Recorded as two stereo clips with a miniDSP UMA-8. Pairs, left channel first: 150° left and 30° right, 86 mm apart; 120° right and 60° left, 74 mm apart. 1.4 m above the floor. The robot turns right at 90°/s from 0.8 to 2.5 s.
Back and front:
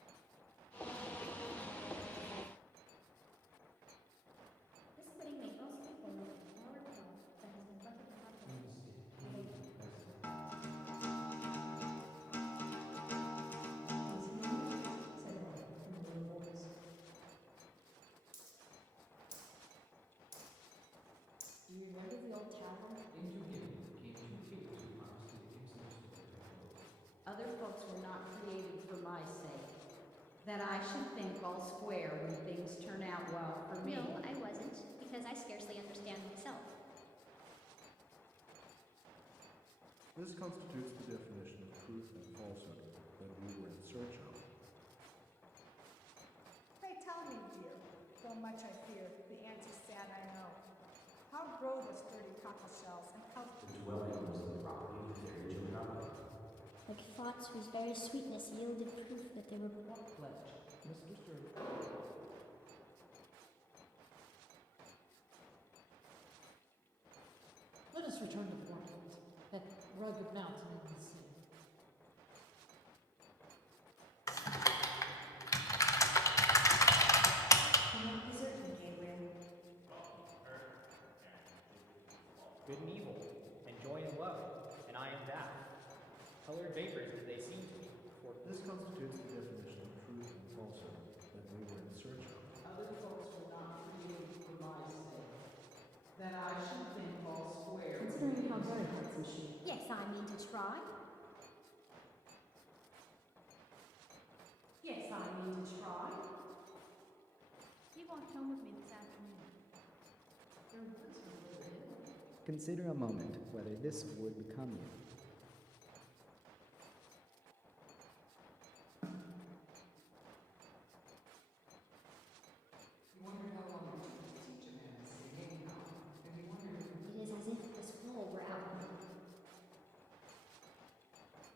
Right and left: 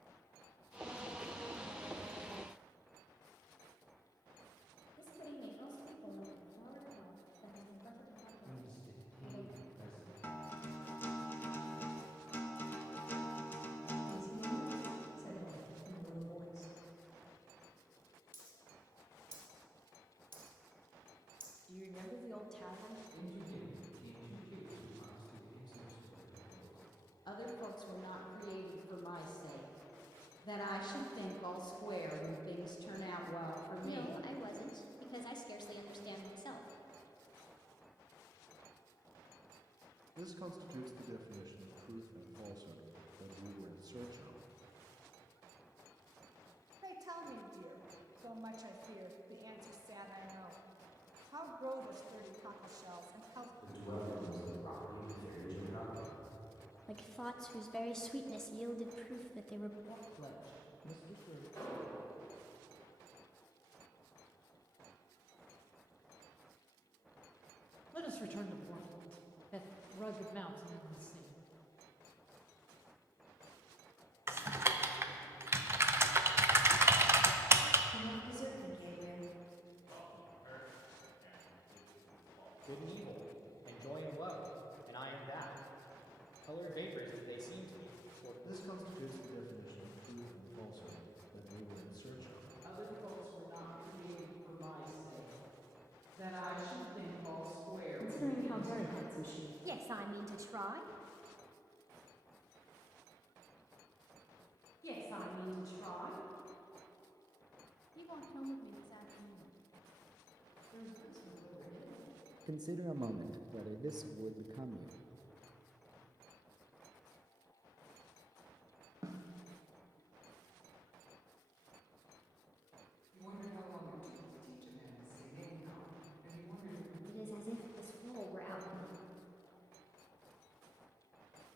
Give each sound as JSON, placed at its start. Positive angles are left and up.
{"t": 5.0, "sound": "a woman speaking", "azimuth_deg": -130, "distance_m": 1.6}
{"t": 8.4, "sound": "a man speaking", "azimuth_deg": -45, "distance_m": 1.1}
{"t": 10.2, "sound": "a guitar", "azimuth_deg": -160, "distance_m": 0.7}
{"t": 14.1, "sound": "a woman speaking", "azimuth_deg": -75, "distance_m": 2.0}
{"t": 18.3, "sound": "a dropped coin", "azimuth_deg": 105, "distance_m": 1.8}
{"t": 21.7, "sound": "a woman speaking", "azimuth_deg": -35, "distance_m": 1.0}
{"t": 23.1, "sound": "a man speaking", "azimuth_deg": -105, "distance_m": 1.8}
{"t": 27.3, "sound": "a woman speaking", "azimuth_deg": -130, "distance_m": 1.0}
{"t": 33.8, "sound": "a woman speaking", "azimuth_deg": -130, "distance_m": 0.9}
{"t": 40.2, "sound": "a man speaking", "azimuth_deg": 35, "distance_m": 0.7}
{"t": 46.8, "sound": "a woman speaking", "azimuth_deg": 90, "distance_m": 0.9}
{"t": 53.6, "sound": "a man speaking", "azimuth_deg": -120, "distance_m": 3.5}
{"t": 56.9, "sound": "a woman speaking", "azimuth_deg": 155, "distance_m": 0.6}
{"t": 59.9, "sound": "a woman speaking", "azimuth_deg": -125, "distance_m": 0.8}
{"t": 61.5, "sound": "an explosion", "azimuth_deg": -165, "distance_m": 2.0}
{"t": 67.9, "sound": "a man speaking", "azimuth_deg": -50, "distance_m": 1.0}
{"t": 74.3, "sound": "typing on a keyboard", "azimuth_deg": 110, "distance_m": 0.6}
{"t": 77.9, "sound": "a woman speaking", "azimuth_deg": -140, "distance_m": 2.0}
{"t": 79.9, "sound": "a man speaking", "azimuth_deg": -90, "distance_m": 1.8}
{"t": 82.7, "sound": "a man speaking", "azimuth_deg": -95, "distance_m": 1.1}
{"t": 88.4, "sound": "a man speaking", "azimuth_deg": -95, "distance_m": 1.3}
{"t": 92.6, "sound": "a woman speaking", "azimuth_deg": 110, "distance_m": 1.9}
{"t": 98.0, "sound": "a woman speaking", "azimuth_deg": -65, "distance_m": 0.7}
{"t": 99.7, "sound": "a woman speaking", "azimuth_deg": 105, "distance_m": 0.7}
{"t": 104.8, "sound": "a woman speaking", "azimuth_deg": -80, "distance_m": 1.8}
{"t": 108.0, "sound": "a woman speaking", "azimuth_deg": -110, "distance_m": 1.0}
{"t": 110.7, "sound": "a woman speaking", "azimuth_deg": -100, "distance_m": 1.7}
{"t": 112.5, "sound": "a man speaking", "azimuth_deg": 55, "distance_m": 0.5}
{"t": 119.0, "sound": "a snare drum", "azimuth_deg": 25, "distance_m": 0.7}
{"t": 123.1, "sound": "a woman speaking", "azimuth_deg": 180, "distance_m": 3.5}
{"t": 127.1, "sound": "a woman speaking", "azimuth_deg": -65, "distance_m": 1.9}
{"t": 128.7, "sound": "a snare drum", "azimuth_deg": -145, "distance_m": 2.0}